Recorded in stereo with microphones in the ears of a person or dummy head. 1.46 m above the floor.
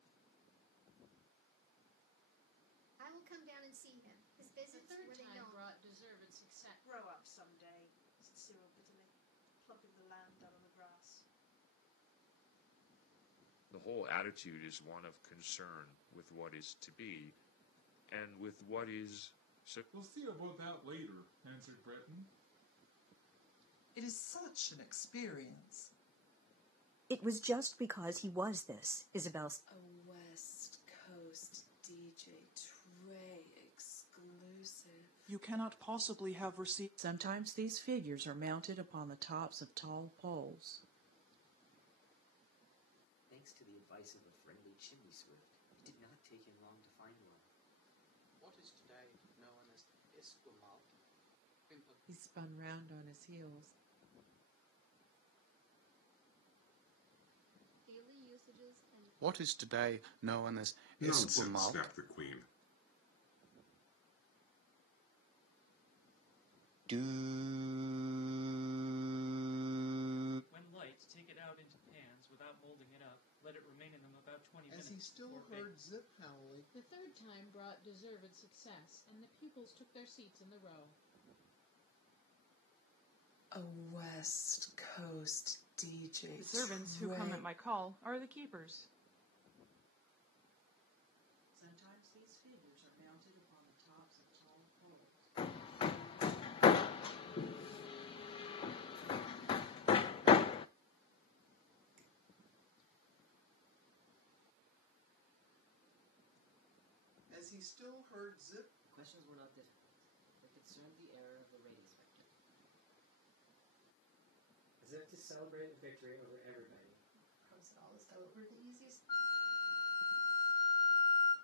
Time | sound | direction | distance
3.0 | a woman speaking | 50° right (ahead or behind) | 1.6 m
4.7 | a woman speaking | 80° right | 3.5 m
6.8 | a woman speaking | 55° left (ahead or behind) | 5.5 m
13.7 | a man speaking | 60° left (ahead or behind) | 0.7 m
19.9 | a man speaking | 80° right | 2.0 m
24.0 | a woman speaking | 80° left | 2 m
27.1 | a woman speaking | 5° right (ahead or behind) | 0.6 m
29.7 | a woman speaking | 40° left (ahead or behind) | 4 m
35.3 | a woman speaking | 15° right (ahead or behind) | 1.1 m
37.0 | a woman speaking | 45° right (ahead or behind) | 0.6 m
43.3 | a man speaking | 55° left (ahead or behind) | 3 m
48.4 | a man speaking | 5° right (ahead or behind) | 3.5 m
52.1 | a woman speaking | 45° right (ahead or behind) | 0.7 m
57.9 | a woman speaking | 80° right | 3 m
59.2 | a man speaking | 65° right (ahead or behind) | 0.5 m
61.0 | a man speaking | 70° left (ahead or behind) | 3 m
66.9 | singing | 35° right (ahead or behind) | 0.6 m
70.5 | a man speaking | 40° left (ahead or behind) | 2 m
74.7 | a woman speaking | 25° left (ahead or behind) | 1.8 m
76.7 | a woman speaking | 25° left (ahead or behind) | 0.9 m
83.5 | a woman speaking | 15° left (ahead or behind) | 2 m
86.4 | a woman speaking | 5° right (ahead or behind) | 0.9 m
91.5 | a woman speaking | 75° right (ahead or behind) | 3.5 m
95.4 | hammering | 35° left (ahead or behind) | 0.6 m
102.0 | a finger snap | 60° right (ahead or behind) | 3.5 m
107.3 | a woman speaking | 80° right | 5 m
108.8 | a man speaking | 85° right | 2 m
114.8 | a man speaking | 75° right (ahead or behind) | 4 m
117.1 | a woman speaking | 60° right (ahead or behind) | 6.5 m
119.1 | a flute | 20° left (ahead or behind) | 1.9 m